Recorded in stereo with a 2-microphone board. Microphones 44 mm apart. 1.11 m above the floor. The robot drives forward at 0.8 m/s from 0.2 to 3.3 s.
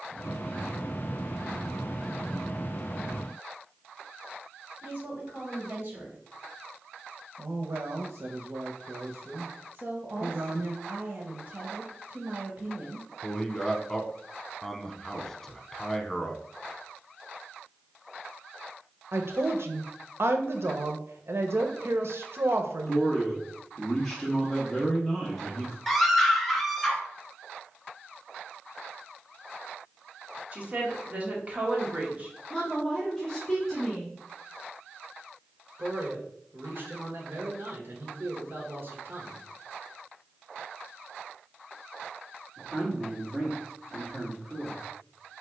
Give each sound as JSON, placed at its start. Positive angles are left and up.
{"t": 4.8, "sound": "a woman speaking", "side_deg": -50, "distance_m": 2.5}
{"t": 7.4, "sound": "a man speaking", "side_deg": -80, "distance_m": 0.7}
{"t": 9.7, "sound": "a woman speaking", "side_deg": -45, "distance_m": 0.7}
{"t": 13.2, "sound": "a man speaking", "side_deg": 10, "distance_m": 0.7}
{"t": 19.1, "sound": "a woman speaking", "side_deg": -65, "distance_m": 0.7}
{"t": 22.9, "sound": "a man speaking", "side_deg": 5, "distance_m": 0.9}
{"t": 25.9, "sound": "a scream", "side_deg": 0, "distance_m": 0.5}
{"t": 30.5, "sound": "a woman speaking", "side_deg": -30, "distance_m": 1.5}
{"t": 32.5, "sound": "a woman speaking", "side_deg": 15, "distance_m": 1.2}
{"t": 35.8, "sound": "a man speaking", "side_deg": -50, "distance_m": 1.4}
{"t": 42.6, "sound": "a man speaking", "side_deg": -15, "distance_m": 2.0}